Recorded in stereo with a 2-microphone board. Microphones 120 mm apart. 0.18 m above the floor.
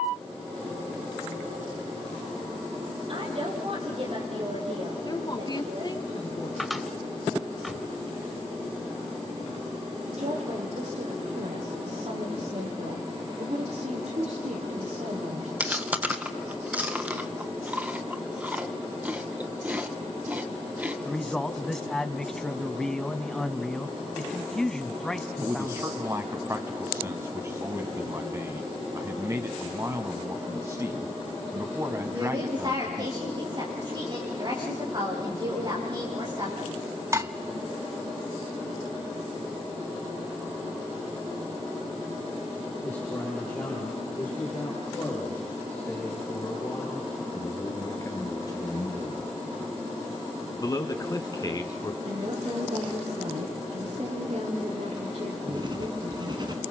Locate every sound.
3.1 s a woman speaking: 50° right (ahead or behind), 7 m; by 5.9 s 55° right (ahead or behind), 10 m
5.0 s a woman speaking: 35° left (ahead or behind), 1.6 m
6.6 s a cupboard door: centre (ahead or behind), 2.5 m
10.1 s a woman speaking: 70° right (ahead or behind), 7 m
15.6 s chewing: 10° right (ahead or behind), 1.3 m
21.1 s a man speaking: 5° left (ahead or behind), 1.3 m
25.4 s a man speaking: 25° right (ahead or behind), 1.7 m
32.1 s a woman speaking: 40° right (ahead or behind), 9.5 m
37.1 s dishes clattering: 25° right (ahead or behind), 1.0 m
42.8 s a man speaking: 15° left (ahead or behind), 7.5 m
47.3 s a man speaking: 30° left (ahead or behind), 3 m
50.6 s a man speaking: 30° left (ahead or behind), 2 m
52.0 s a woman speaking: 70° right (ahead or behind), 5 m
55.5 s writing: 40° right (ahead or behind), 1.7 m